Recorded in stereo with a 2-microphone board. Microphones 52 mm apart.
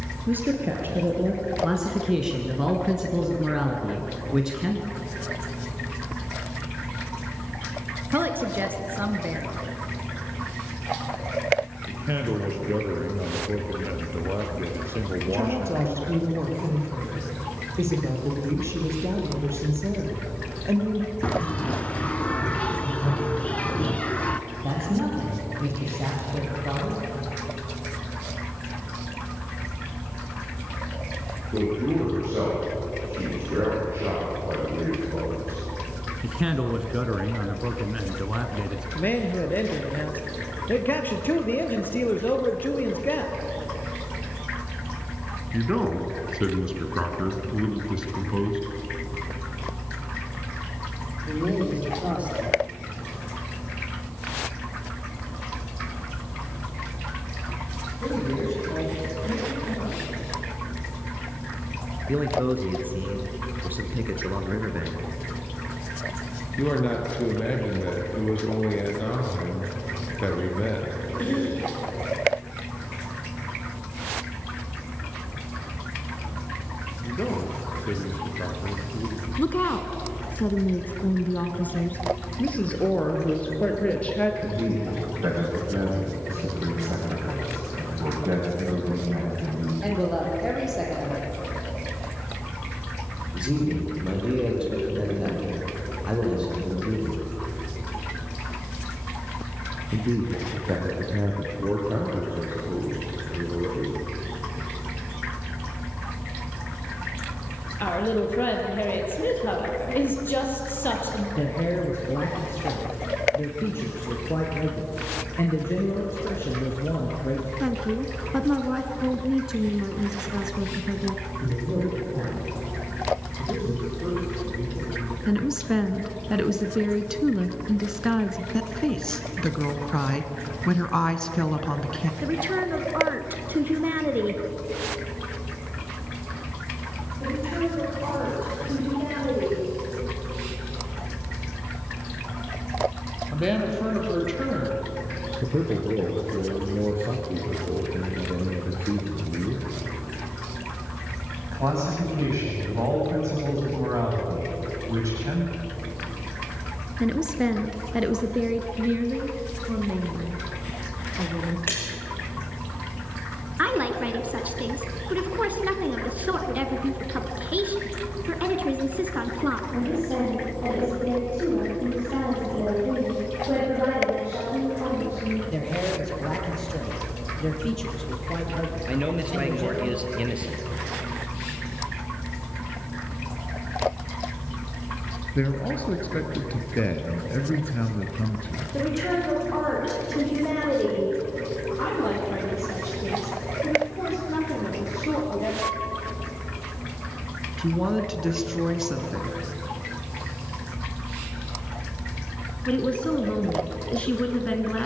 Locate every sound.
0.3 s a woman speaking: 40° right (ahead or behind), 2.5 m; by 1.5 s 50° right (ahead or behind), 3 m
1.6 s a man speaking: 15° right (ahead or behind), 1.7 m
8.1 s a woman speaking: 45° right (ahead or behind), 1.8 m
11.9 s a man speaking: 50° right (ahead or behind), 2.5 m
15.3 s a woman speaking: 65° right (ahead or behind), 3.5 m
21.2 s a bell: 25° left (ahead or behind), 0.7 m
24.6 s a man speaking: 50° right (ahead or behind), 5.5 m
31.5 s a man speaking: 50° right (ahead or behind), 7 m
36.2 s a man speaking: 20° right (ahead or behind), 1.0 m
39.0 s a man speaking: 40° left (ahead or behind), 2 m
45.5 s a man speaking: 20° right (ahead or behind), 1.7 m
51.3 s a man speaking: 25° right (ahead or behind), 5 m
58.0 s a man speaking: 75° left (ahead or behind), 8 m
62.1 s a man speaking: 40° right (ahead or behind), 1.8 m
66.6 s a man speaking: 25° left (ahead or behind), 3 m
71.2 s a cough: 35° left (ahead or behind), 4 m
77.0 s a man speaking: 35° left (ahead or behind), 2.5 m
79.4 s a woman speaking: 35° left (ahead or behind), 1.3 m
82.4 s a woman speaking: 25° left (ahead or behind), 2.5 m
84.4 s a man speaking: 80° right, 10 m
89.8 s a woman speaking: 10° right (ahead or behind), 5 m
93.3 s a man speaking: 20° right (ahead or behind), 5 m
99.9 s a man speaking: 70° right (ahead or behind), 3 m
101.6 s a man speaking: 45° right (ahead or behind), 2.5 m
107.8 s a woman speaking: 40° left (ahead or behind), 3 m
111.3 s a man speaking: 45° left (ahead or behind), 2 m
117.6 s a woman speaking: 10° right (ahead or behind), 1.2 m
121.4 s a man speaking: 30° right (ahead or behind), 7.5 m
125.3 s a woman speaking: 15° right (ahead or behind), 1.1 m
128.5 s a woman speaking: 10° left (ahead or behind), 1.2 m
132.2 s a woman speaking: 40° right (ahead or behind), 1.4 m
137.2 s a woman speaking: 40° right (ahead or behind), 8.5 m
143.3 s a woman speaking: 10° right (ahead or behind), 4 m
145.4 s a man speaking: 55° right (ahead or behind), 3 m
151.5 s a man speaking: 80° right, 9.5 m
157.0 s a woman speaking: 15° right (ahead or behind), 1.5 m
158.8 s a woman speaking: 40° right (ahead or behind), 2 m
161.7 s a splash: 50° left (ahead or behind), 4 m
163.6 s a woman speaking: 35° right (ahead or behind), 1.7 m
169.7 s a woman speaking: 25° right (ahead or behind), 8.5 m
175.5 s a man speaking: 10° left (ahead or behind), 3.5 m
178.9 s a man speaking: 25° right (ahead or behind), 2 m
185.3 s a man speaking: 30° left (ahead or behind), 1.9 m
188.7 s a woman speaking: centre (ahead or behind), 7 m
191.8 s a woman speaking: 70° left (ahead or behind), 5.5 m
195.6 s a flute: 30° left (ahead or behind), 5 m
197.6 s a woman speaking: 10° right (ahead or behind), 1.6 m
202.7 s a woman speaking: 20° left (ahead or behind), 1.5 m